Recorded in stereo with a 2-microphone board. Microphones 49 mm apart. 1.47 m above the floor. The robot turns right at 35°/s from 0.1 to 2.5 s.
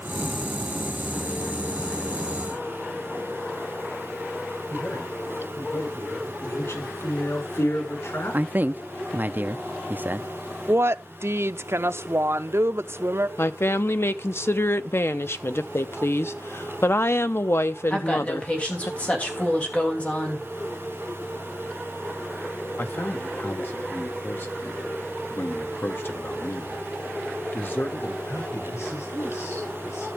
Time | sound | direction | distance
4.7 | a man speaking | 75° left (ahead or behind) | 9.5 m
6.4 | a man speaking | 80° left | 4 m
8.3 | a man speaking | 45° right (ahead or behind) | 0.6 m
10.7 | a woman speaking | 65° right (ahead or behind) | 0.5 m
13.4 | a woman speaking | 60° left (ahead or behind) | 0.7 m
17.9 | a woman speaking | 30° left (ahead or behind) | 3 m
22.8 | a man speaking | 50° left (ahead or behind) | 1.4 m
28.2 | a man speaking | 80° left | 8 m